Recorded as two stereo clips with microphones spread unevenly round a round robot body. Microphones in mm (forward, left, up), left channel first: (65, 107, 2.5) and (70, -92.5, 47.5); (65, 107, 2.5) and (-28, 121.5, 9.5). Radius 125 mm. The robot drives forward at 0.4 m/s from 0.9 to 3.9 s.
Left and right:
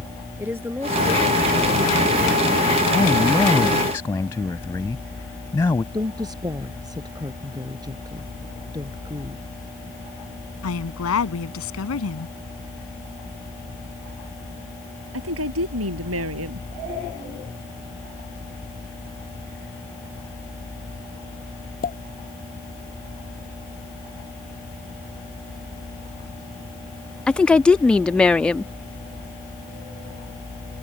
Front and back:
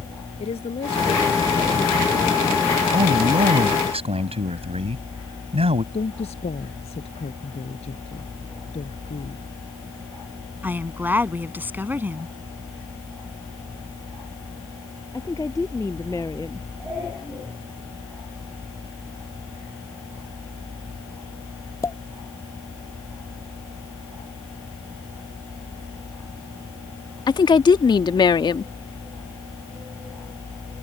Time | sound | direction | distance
0.4 | a woman speaking | 10° right | ?
2.9 | a man speaking | 170° left | ?
5.9 | a woman speaking | 20° right | ?
10.6 | a woman speaking | 100° left | ?
15.1 | a woman speaking | 85° right | ?
21.8 | a pop | 45° left | ?
27.3 | a woman speaking | 15° left | ?